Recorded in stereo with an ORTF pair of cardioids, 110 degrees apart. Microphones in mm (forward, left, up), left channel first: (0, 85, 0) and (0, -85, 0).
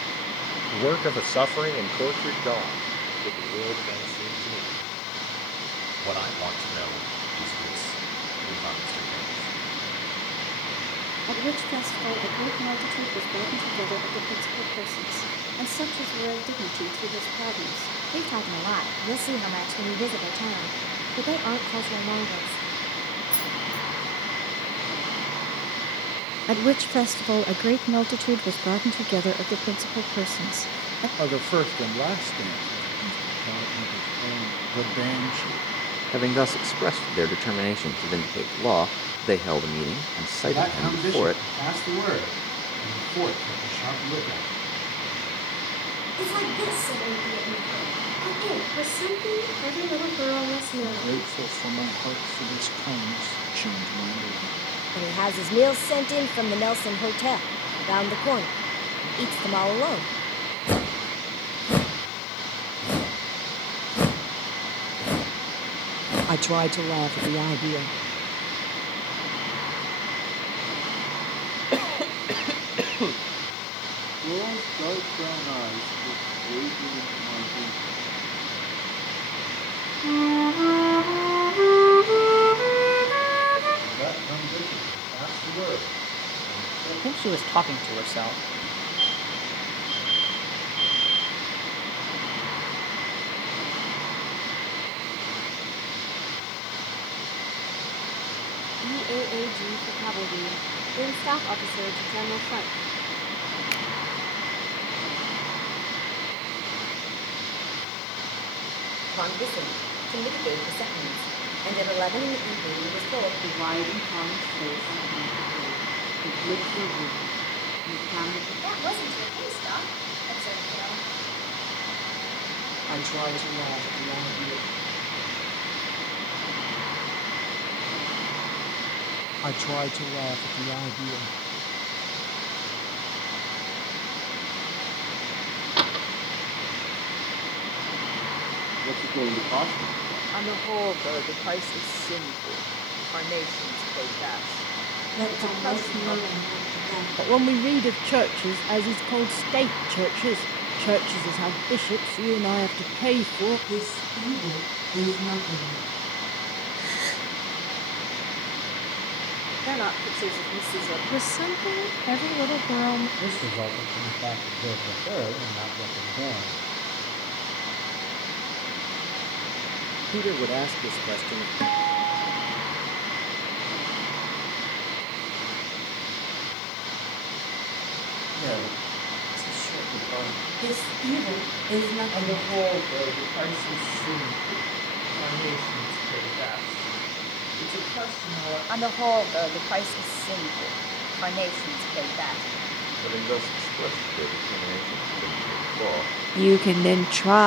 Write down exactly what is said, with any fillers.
work of a suffering and tortured God that the world has ever seen to me. What I want to know is this, thought Mister Page. At which festival a great multitude was brought together of the principal persons, and such as were of dignity to his province. We've talked a lot. You'll see how much when you visit our town. But they aren't cultural marvels. At which festival a great multitude was brought together of the principal persons. Are the first and last stanzas, the banshee. Having thus expressed their determination to vindicate the law, they held a meeting and cited him before it. Passed the word, and the fort kept a sharp lookout. It's like this, said Olivia. I think for something every little girl must know. Grateful for my heart for this kindness, changed my name. And he has his meals sent in from the Nelson Hotel, down the corner. He eats them all alone. I tried to laugh at the idea. Girl's dark brown eyes looked gravely into my face. That condition, that's the word. I think she was talking to herself. E A A G for cavalry, then staff officer to General Front. Kong listened to mitigate the sentiments, and at eleven in the evening he was told the wide and calm face on the road, his lips were weak, his camera. That wasn't your face, Doc, observed Carol. I tried to laugh at the idea. I tried to laugh at the idea. What's it going to cost me? On the whole, though, the price is sinful. Carnations play fast. That's a custom. But when we read of churches, as is called state churches, churches as have bishops you and I have to pay for. This evil is nothing. They're not pictures of Missus O. Was something every little girl. This resulted from the fact that George the Third had not yet been born. Peter would ask this question. No, it's a short reply. This evil is not on the whole, though, the price is sinful. Carnations pay fast. It's a question, however. On the whole, though, the price is sinful. Carnations pay fast. Having thus expressed their determination to vindicate the law, you can then try.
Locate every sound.
0.7 s a man speaking: 30° left, 0.9 m; by 4.8 s 40° right, 3 m
6.0 s a man speaking: 55° right, 5.5 m
11.3 s a woman speaking: 45° right, 2.5 m
18.1 s a woman speaking: 60° right, 1.5 m
23.3 s keys jangling: 5° right, 1.3 m
26.5 s a woman speaking: 60° right, 0.5 m
31.2 s a man speaking: 60° right, 0.7 m
36.1 s a man speaking: straight ahead, 0.7 m
40.4 s a man speaking: 55° right, 8.5 m
46.2 s a woman speaking: 30° right, 6.5 m
48.8 s a woman speaking: 25° right, 4.5 m
50.8 s a man speaking: 65° right, 2 m
55.0 s a woman speaking: 40° left, 0.7 m
60.7 s a whoosh: 15° left, 0.9 m
66.3 s a woman speaking: 40° right, 0.8 m
71.7 s a cough: 5° right, 1.2 m
74.2 s a man speaking: 45° right, 2 m
80.0 s a flute: 15° right, 2 m
83.9 s a man speaking: 60° right, 6 m
87.0 s a man speaking: 35° right, 1.0 m
88.6 s a fire alarm: 35° right, 6 m
98.8 s a woman speaking: 30° right, 2.0 m
103.7 s a finger snap: 40° right, 1.5 m
109.2 s a woman speaking: 70° right, 4.5 m
113.4 s a woman speaking: 20° right, 3 m
118.6 s a woman speaking: 55° right, 7.5 m
122.9 s a woman speaking: 65° right, 7.5 m
129.4 s a woman speaking: 15° left, 0.9 m
135.8 s a door slam: 35° right, 1.3 m
138.8 s a man speaking: 45° right, 2 m
140.3 s a woman speaking: 20° right, 1.3 m
145.2 s a woman speaking: 60° right, 9 m
147.2 s a woman speaking: 60° right, 0.7 m
153.7 s a woman speaking: 35° right, 8 m
156.8 s a gasp: 40° right, 10 m
159.7 s a woman speaking: 45° right, 4 m
161.1 s a woman speaking: 45° left, 0.8 m
163.2 s a man speaking: 30° right, 2.5 m
170.1 s a man speaking: 65° right, 1.2 m
171.6 s a guitar: 55° right, 1.2 m
178.3 s a woman speaking: 65° right, 6 m
180.6 s a woman speaking: 35° right, 8 m
182.1 s a woman speaking: 30° right, 9 m
188.7 s a woman speaking: 15° right, 1.7 m
193.0 s a man speaking: 70° right, 3.5 m
196.3 s a woman speaking: 5° left, 0.6 m